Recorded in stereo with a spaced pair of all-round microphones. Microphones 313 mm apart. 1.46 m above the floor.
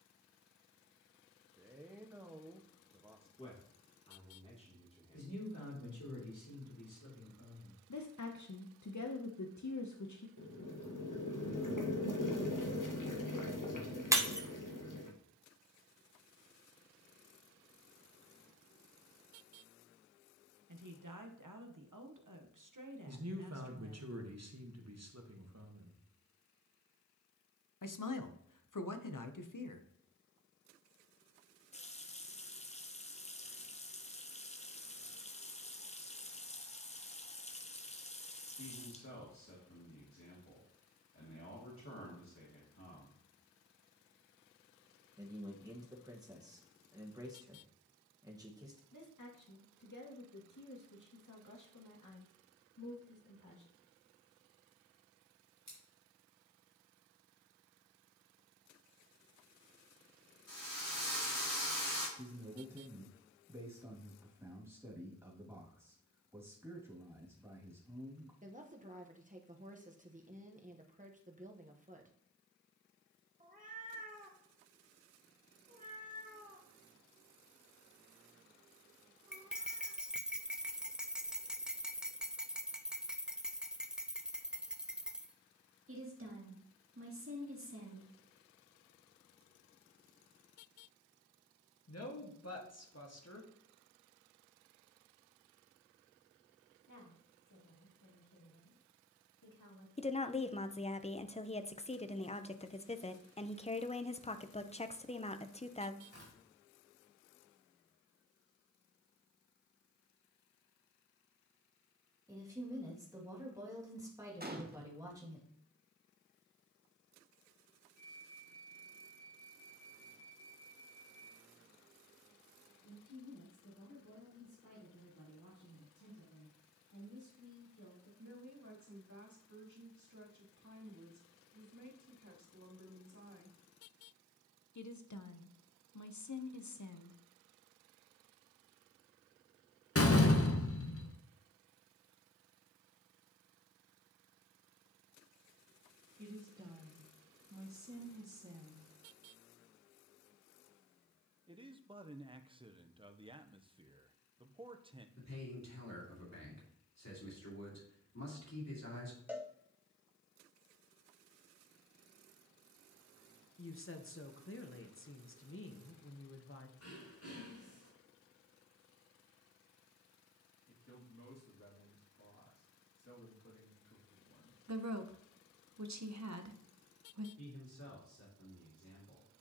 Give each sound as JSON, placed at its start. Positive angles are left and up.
{"t": 1.6, "sound": "a man speaking", "side_deg": -5, "distance_m": 0.6}
{"t": 3.4, "sound": "a man speaking", "side_deg": 20, "distance_m": 1.7}
{"t": 5.1, "sound": "a man speaking", "side_deg": 80, "distance_m": 3.5}
{"t": 7.9, "sound": "a woman speaking", "side_deg": 65, "distance_m": 0.6}
{"t": 10.4, "sound": "boiling", "side_deg": 80, "distance_m": 1.1}
{"t": 14.1, "sound": "breaking glass", "side_deg": -10, "distance_m": 0.7}
{"t": 20.7, "sound": "a woman speaking", "side_deg": -75, "distance_m": 1.0}
{"t": 23.1, "sound": "a man speaking", "side_deg": -55, "distance_m": 1.2}
{"t": 27.8, "sound": "a man speaking", "side_deg": 80, "distance_m": 0.7}
{"t": 31.7, "sound": "a running tap", "side_deg": 20, "distance_m": 0.6}
{"t": 38.6, "sound": "a man speaking", "side_deg": 45, "distance_m": 2.0}
{"t": 45.2, "sound": "a man speaking", "side_deg": -10, "distance_m": 1.4}
{"t": 48.9, "sound": "a woman speaking", "side_deg": 75, "distance_m": 2.0}
{"t": 55.7, "sound": "scissors", "side_deg": 85, "distance_m": 4.0}
{"t": 60.5, "sound": "a drill", "side_deg": 85, "distance_m": 3.5}
{"t": 62.2, "sound": "a man speaking", "side_deg": -10, "distance_m": 2.0}
{"t": 68.4, "sound": "a woman speaking", "side_deg": -25, "distance_m": 0.9}
{"t": 73.4, "sound": "a cat meowing", "side_deg": -25, "distance_m": 1.2}
{"t": 79.3, "sound": "cutlery clinking", "side_deg": 0, "distance_m": 0.6}
{"t": 85.9, "sound": "a woman speaking", "side_deg": -45, "distance_m": 2.0}
{"t": 91.9, "sound": "a woman speaking", "side_deg": 50, "distance_m": 1.5}
{"t": 96.9, "sound": "a woman speaking", "side_deg": 85, "distance_m": 2.5}
{"t": 100.0, "sound": "a woman speaking", "side_deg": 20, "distance_m": 0.5}
{"t": 106.0, "sound": "tearing paper", "side_deg": 75, "distance_m": 3.5}
{"t": 112.3, "sound": "a woman speaking", "side_deg": -10, "distance_m": 2.0}
{"t": 114.4, "sound": "a gunshot", "side_deg": -30, "distance_m": 0.8}
{"t": 118.0, "sound": "a flute", "side_deg": 80, "distance_m": 4.5}
{"t": 122.8, "sound": "a woman speaking", "side_deg": 85, "distance_m": 3.5}
{"t": 128.2, "sound": "a woman speaking", "side_deg": -65, "distance_m": 2.5}
{"t": 134.8, "sound": "a woman speaking", "side_deg": 65, "distance_m": 0.7}
{"t": 139.9, "sound": "a door slam", "side_deg": 45, "distance_m": 0.8}
{"t": 146.2, "sound": "a woman speaking", "side_deg": -30, "distance_m": 1.6}
{"t": 151.5, "sound": "a man speaking", "side_deg": -15, "distance_m": 0.6}
{"t": 155.2, "sound": "a man speaking", "side_deg": 55, "distance_m": 3.0}
{"t": 159.3, "sound": "a cowbell", "side_deg": -5, "distance_m": 0.9}
{"t": 163.6, "sound": "a woman speaking", "side_deg": 40, "distance_m": 0.9}
{"t": 166.8, "sound": "throat clearing", "side_deg": 70, "distance_m": 4.5}
{"t": 170.7, "sound": "a man speaking", "side_deg": 50, "distance_m": 2.5}
{"t": 174.7, "sound": "a woman speaking", "side_deg": -60, "distance_m": 0.7}
{"t": 177.4, "sound": "a man speaking", "side_deg": 65, "distance_m": 3.5}